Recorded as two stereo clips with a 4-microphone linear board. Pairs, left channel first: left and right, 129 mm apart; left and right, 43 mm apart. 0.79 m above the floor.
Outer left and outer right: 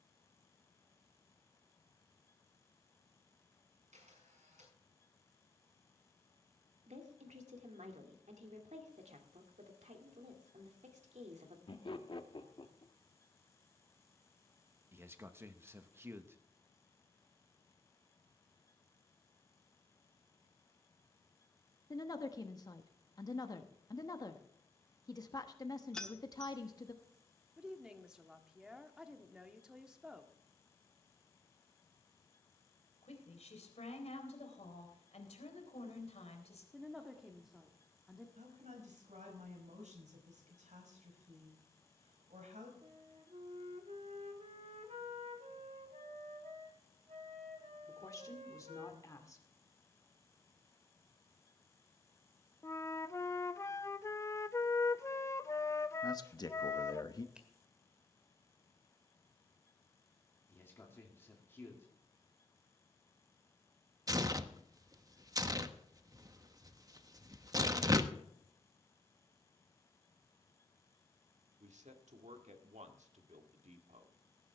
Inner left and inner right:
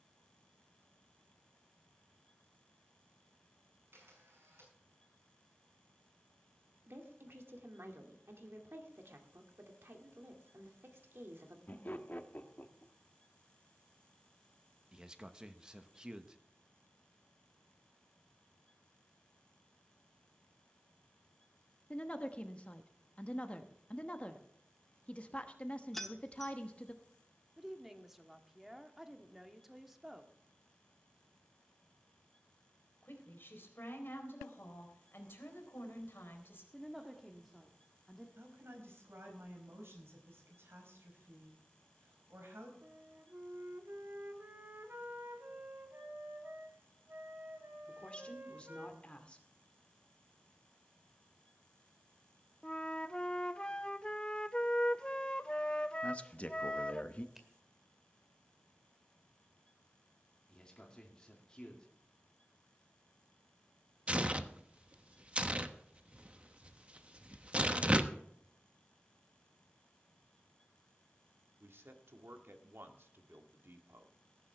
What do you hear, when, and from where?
3.9 s a camera shutter: 80° right, 6.5 m
6.9 s a woman speaking: 70° right (ahead or behind), 2.5 m
11.7 s laughter: 40° left (ahead or behind), 1.3 m
14.9 s a man speaking: 20° right (ahead or behind), 0.9 m
21.9 s a woman speaking: 30° left (ahead or behind), 1.1 m
25.9 s keys jangling: 5° left (ahead or behind), 1.0 m
27.6 s a woman speaking: 5° right (ahead or behind), 1.4 m
33.0 s a woman speaking: 60° left (ahead or behind), 4 m
36.7 s a woman speaking: 5° right (ahead or behind), 1.4 m
38.4 s a woman speaking: 80° right, 4.5 m
42.8 s a flute: 65° right (ahead or behind), 1.8 m
47.9 s a woman speaking: 25° left (ahead or behind), 2.0 m
52.6 s a flute: 25° left (ahead or behind), 0.5 m
56.0 s a man speaking: 35° left (ahead or behind), 0.9 m
57.4 s a finger snap: 10° right (ahead or behind), 1.9 m
60.5 s a man speaking: 20° left (ahead or behind), 2 m
64.1 s tearing paper: 30° right (ahead or behind), 0.9 m
71.6 s a man speaking: 70° right (ahead or behind), 1.7 m